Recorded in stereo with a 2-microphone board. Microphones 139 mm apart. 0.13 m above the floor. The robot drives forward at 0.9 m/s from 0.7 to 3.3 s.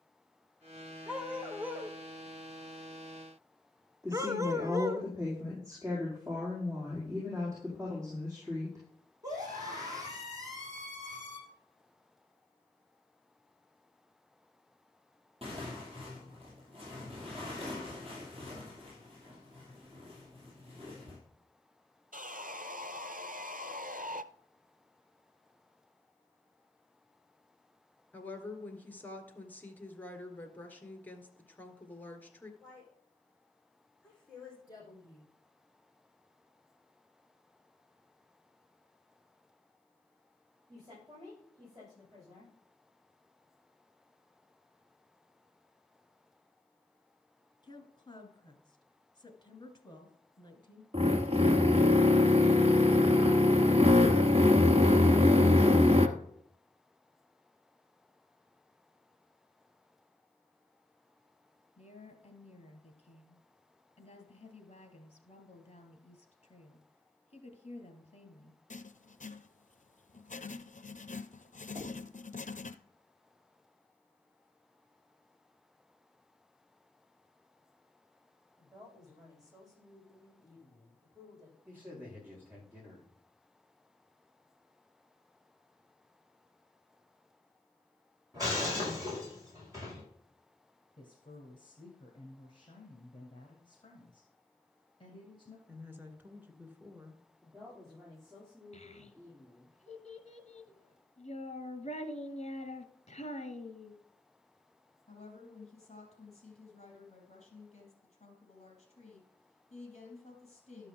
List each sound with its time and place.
1.1 s a dog barking: 10° right (ahead or behind), 1.8 m; by 5.0 s 20° right (ahead or behind), 0.7 m
4.0 s a woman speaking: 20° right (ahead or behind), 5 m
9.2 s a scream: 25° right (ahead or behind), 6 m
15.4 s tearing paper: 35° right (ahead or behind), 6.5 m
22.1 s sawing: 70° right (ahead or behind), 0.5 m
28.1 s a woman speaking: 10° left (ahead or behind), 2 m
32.6 s a woman speaking: 5° left (ahead or behind), 7 m
34.7 s a woman speaking: 25° left (ahead or behind), 4 m
40.7 s a woman speaking: 25° right (ahead or behind), 9 m
47.6 s a woman speaking: 30° left (ahead or behind), 1.9 m
50.9 s a drill: 45° right (ahead or behind), 1.0 m
61.8 s a woman speaking: 45° left (ahead or behind), 2.5 m
68.7 s writing: 60° left (ahead or behind), 0.7 m
71.8 s knocking: 35° right (ahead or behind), 4 m
78.6 s a woman speaking: 25° right (ahead or behind), 9 m
81.7 s a man speaking: 10° right (ahead or behind), 9.5 m
88.3 s breaking glass: 25° right (ahead or behind), 7.5 m
91.0 s a woman speaking: 35° left (ahead or behind), 2 m
95.7 s a woman speaking: 15° right (ahead or behind), 2.0 m
97.4 s a woman speaking: 15° right (ahead or behind), 7.5 m
98.7 s a child speaking: 50° left (ahead or behind), 1.4 m
105.1 s a woman speaking: 50° left (ahead or behind), 4.5 m